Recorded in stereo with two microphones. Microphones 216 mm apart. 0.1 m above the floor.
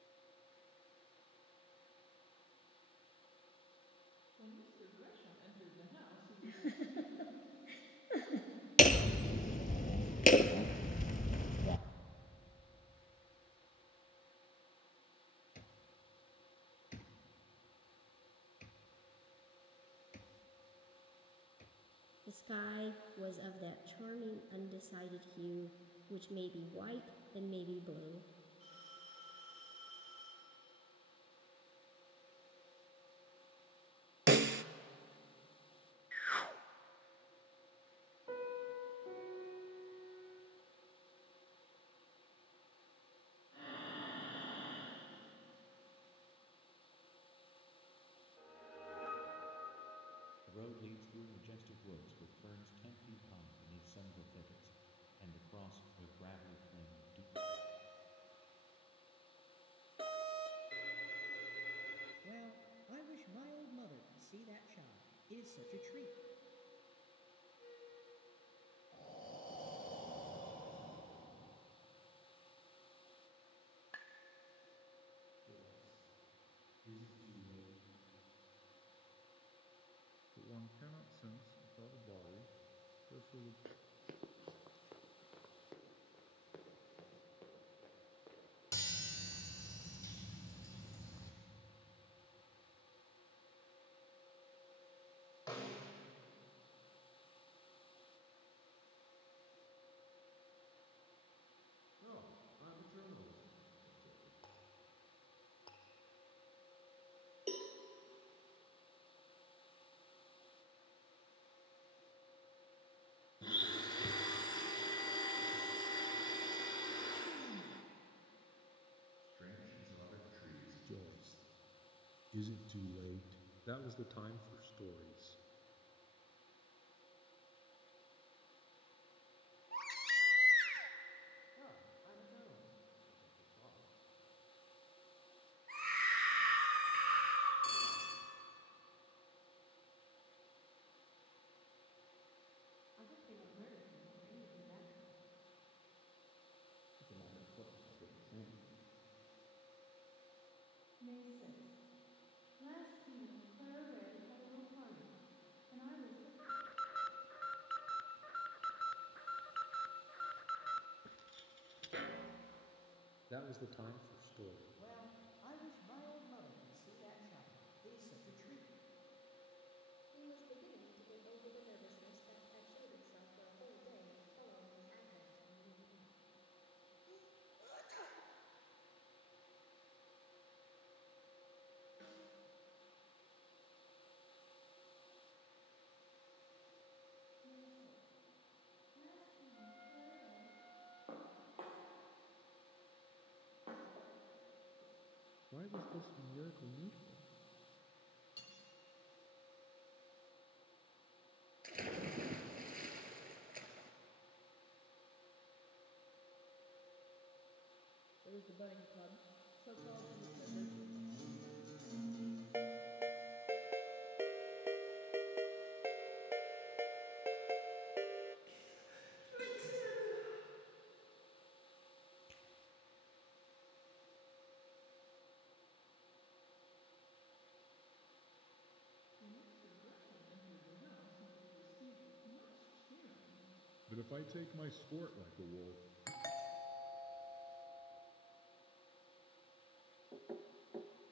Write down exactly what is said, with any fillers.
When Mister Gresham entered the house, he began speaking. The sky was of that charming, undecided hue which may be white and may be blue. The road leads through majestic woods with ferns ten feet high beneath some of the thickets, and across a gravelly plain of deep. Well, I wish my old mother could see that child. It is such a treat. But one cannot sense without a body, therefore the Oh, rapid terminals. Strange exotic trees. Joyce. Is it too late? That was the time for stories. Oh, I'm a journalist. I hope they won't murder him or anything of that kind. It's a matter of course, just the same. May sixth. Last evening, Clara Ray had a little party, and I was there. That was the time for story. Well, I wish my old mother could see that child. It is such a treat. He was beginning to get over the nervousness that had showed itself for a whole day following his advent in the new home. May sixth. Last evening, Clara Ray... Why was this miracle needful? There was the Bunning Club, so called from its members. When Mister Gresham entered the house, he was received with much cheering. But if I take my sport like a wolf...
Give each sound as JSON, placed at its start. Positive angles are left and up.
{"t": 4.4, "sound": "a woman speaking", "side_deg": -40, "distance_m": 4.5}
{"t": 6.4, "sound": "a giggle", "side_deg": 45, "distance_m": 2.5}
{"t": 8.8, "sound": "hammering", "side_deg": 40, "distance_m": 0.8}
{"t": 15.6, "sound": "an alarm clock", "side_deg": 40, "distance_m": 1.1}
{"t": 22.3, "sound": "a woman speaking", "side_deg": -25, "distance_m": 1.3}
{"t": 28.6, "sound": "a phone ringing", "side_deg": -30, "distance_m": 10.0}
{"t": 34.3, "sound": "a snare drum", "side_deg": -60, "distance_m": 0.6}
{"t": 36.1, "sound": "a whoosh", "side_deg": 5, "distance_m": 0.5}
{"t": 38.3, "sound": "a piano", "side_deg": -20, "distance_m": 6.0}
{"t": 43.5, "sound": "breathing", "side_deg": 20, "distance_m": 6.0}
{"t": 48.4, "sound": "a whoosh", "side_deg": 0, "distance_m": 5.5}
{"t": 50.5, "sound": "a man speaking", "side_deg": 30, "distance_m": 2.5}
{"t": 57.4, "sound": "a doorbell", "side_deg": -25, "distance_m": 1.7}
{"t": 60.7, "sound": "a violin", "side_deg": 60, "distance_m": 2.5}
{"t": 62.2, "sound": "a man speaking", "side_deg": -35, "distance_m": 1.5}
{"t": 65.3, "sound": "a squeak", "side_deg": 35, "distance_m": 6.0}
{"t": 68.9, "sound": "breathing", "side_deg": 40, "distance_m": 2.0}
{"t": 73.9, "sound": "tapping", "side_deg": 10, "distance_m": 1.1}
{"t": 75.4, "sound": "a man speaking", "side_deg": -50, "distance_m": 8.5}
{"t": 80.4, "sound": "a man speaking", "side_deg": 15, "distance_m": 1.1}
{"t": 83.7, "sound": "running footsteps", "side_deg": -75, "distance_m": 0.9}
{"t": 88.7, "sound": "a chime", "side_deg": 15, "distance_m": 3.0}
{"t": 95.5, "sound": "a snare drum", "side_deg": 15, "distance_m": 8.5}
{"t": 102.0, "sound": "a man speaking", "side_deg": -70, "distance_m": 4.5}
{"t": 104.4, "sound": "a clink", "side_deg": 25, "distance_m": 2.5}
{"t": 107.5, "sound": "a cowbell", "side_deg": -30, "distance_m": 2.5}
{"t": 113.4, "sound": "a blender", "side_deg": 20, "distance_m": 1.6}
{"t": 119.2, "sound": "a man speaking", "side_deg": -70, "distance_m": 6.5}
{"t": 120.9, "sound": "a man speaking", "side_deg": -25, "distance_m": 1.2}
{"t": 123.7, "sound": "a man speaking", "side_deg": 20, "distance_m": 1.2}
{"t": 129.7, "sound": "a baby crying", "side_deg": 50, "distance_m": 1.1}
{"t": 131.6, "sound": "a man speaking", "side_deg": 20, "distance_m": 5.0}
{"t": 135.7, "sound": "a scream", "side_deg": -45, "distance_m": 2.0}
{"t": 137.6, "sound": "a bell", "side_deg": 25, "distance_m": 2.0}
{"t": 143.0, "sound": "a woman speaking", "side_deg": -10, "distance_m": 7.5}
{"t": 147.0, "sound": "a man speaking", "side_deg": 20, "distance_m": 3.5}
{"t": 151.0, "sound": "a woman speaking", "side_deg": -20, "distance_m": 8.5}
{"t": 156.4, "sound": "an alarm", "side_deg": 0, "distance_m": 1.1}
{"t": 161.1, "sound": "footsteps", "side_deg": -70, "distance_m": 1.0}
{"t": 163.3, "sound": "a man speaking", "side_deg": -20, "distance_m": 2.0}
{"t": 164.8, "sound": "a man speaking", "side_deg": 20, "distance_m": 6.0}
{"t": 170.1, "sound": "a woman speaking", "side_deg": 45, "distance_m": 4.0}
{"t": 177.1, "sound": "a sneeze", "side_deg": 45, "distance_m": 3.5}
{"t": 182.0, "sound": "a snare drum", "side_deg": -55, "distance_m": 7.5}
{"t": 187.4, "sound": "a woman speaking", "side_deg": 40, "distance_m": 6.0}
{"t": 189.5, "sound": "a flute", "side_deg": -55, "distance_m": 9.0}
{"t": 191.1, "sound": "dishes clattering", "side_deg": -30, "distance_m": 6.5}
{"t": 195.5, "sound": "a man speaking", "side_deg": 5, "distance_m": 1.3}
{"t": 198.4, "sound": "cutlery clinking", "side_deg": 60, "distance_m": 2.5}
{"t": 201.6, "sound": "a splash", "side_deg": -40, "distance_m": 1.9}
{"t": 208.2, "sound": "a woman speaking", "side_deg": 30, "distance_m": 1.7}
{"t": 209.8, "sound": "a guitar", "side_deg": -20, "distance_m": 7.0}
{"t": 212.5, "sound": "a ringtone", "side_deg": -10, "distance_m": 0.7}
{"t": 218.5, "sound": "a sneeze", "side_deg": -55, "distance_m": 8.5}
{"t": 222.3, "sound": "a finger snap", "side_deg": 30, "distance_m": 2.0}
{"t": 229.2, "sound": "a woman speaking", "side_deg": 50, "distance_m": 4.0}
{"t": 233.9, "sound": "a man speaking", "side_deg": -20, "distance_m": 1.2}
{"t": 236.1, "sound": "a doorbell", "side_deg": 15, "distance_m": 1.5}
{"t": 240.1, "sound": "knocking", "side_deg": -15, "distance_m": 1.2}